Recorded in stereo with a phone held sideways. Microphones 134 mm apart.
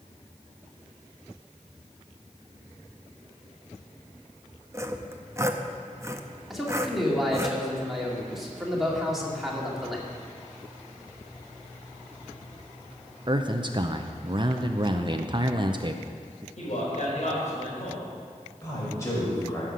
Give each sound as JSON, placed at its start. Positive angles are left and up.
{"t": 4.7, "sound": "sawing", "side_deg": -20, "distance_m": 0.7}
{"t": 6.5, "sound": "a man speaking", "side_deg": 0, "distance_m": 2.0}
{"t": 13.3, "sound": "a man speaking", "side_deg": -35, "distance_m": 0.5}
{"t": 16.6, "sound": "a man speaking", "side_deg": 60, "distance_m": 4.5}
{"t": 18.6, "sound": "a man speaking", "side_deg": 20, "distance_m": 5.0}